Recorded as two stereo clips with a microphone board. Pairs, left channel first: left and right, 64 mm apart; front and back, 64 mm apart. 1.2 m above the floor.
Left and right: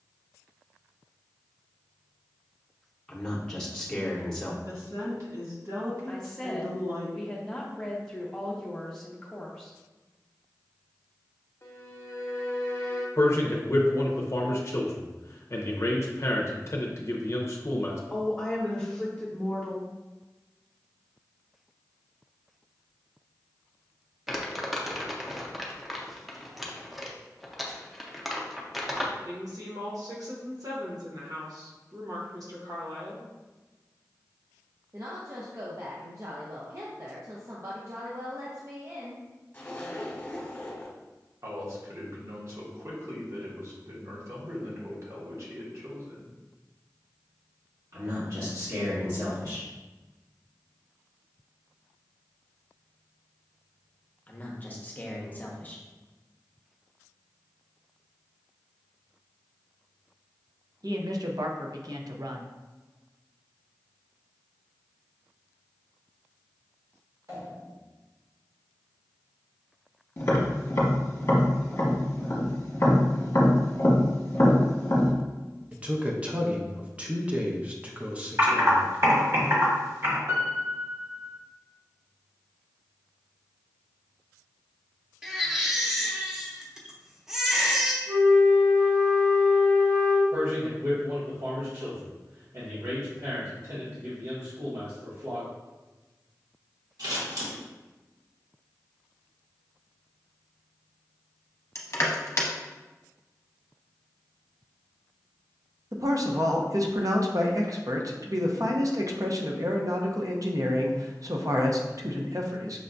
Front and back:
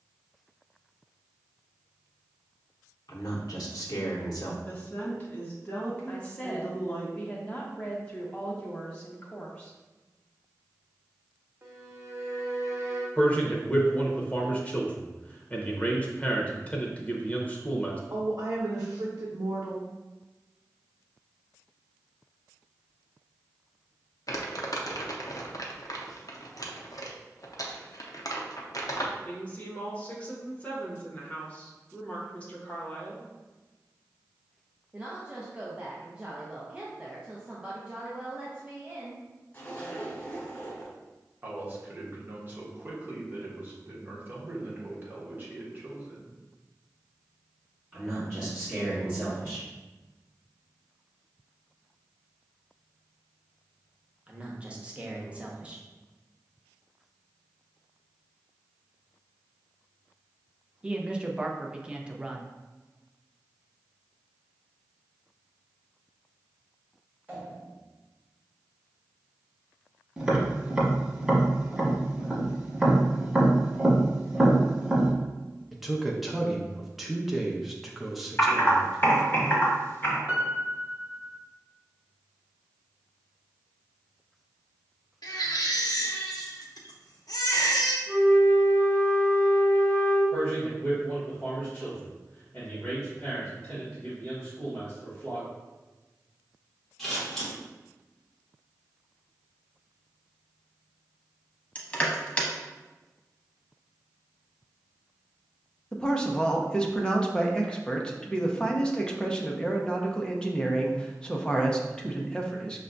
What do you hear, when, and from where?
3.1 s a man speaking: 10° left, 0.6 m
4.7 s a woman speaking: 60° right, 1.4 m
6.1 s a woman speaking: 25° left, 0.5 m
11.6 s a violin: 135° left, 0.5 m
13.2 s a man speaking: 65° left, 0.5 m
18.1 s a woman speaking: 165° left, 0.7 m
24.3 s crumpling: straight ahead, 0.5 m
29.2 s a woman speaking: 70° right, 1.1 m
34.9 s a woman speaking: 110° right, 0.5 m
39.5 s a zipper: 40° left, 1.0 m
41.4 s a man speaking: 125° right, 1.2 m
47.9 s a man speaking: 105° right, 1.8 m
54.3 s a man speaking: 125° left, 0.7 m
60.8 s a man speaking: 105° right, 0.5 m
67.3 s a pop: 110° right, 1.7 m
70.2 s tapping: 115° left, 0.9 m
75.7 s a man speaking: 95° right, 0.5 m
78.4 s typing on a keyboard: 55° right, 1.3 m
80.3 s a piano: 125° right, 0.6 m
85.2 s a baby crying: 5° right, 0.7 m
88.1 s a flute: 65° right, 1.5 m
90.3 s a man speaking: 75° right, 1.4 m
97.0 s scissors: 85° right, 1.5 m
101.8 s crushing: 65° left, 0.7 m
105.9 s a man speaking: 75° right, 0.6 m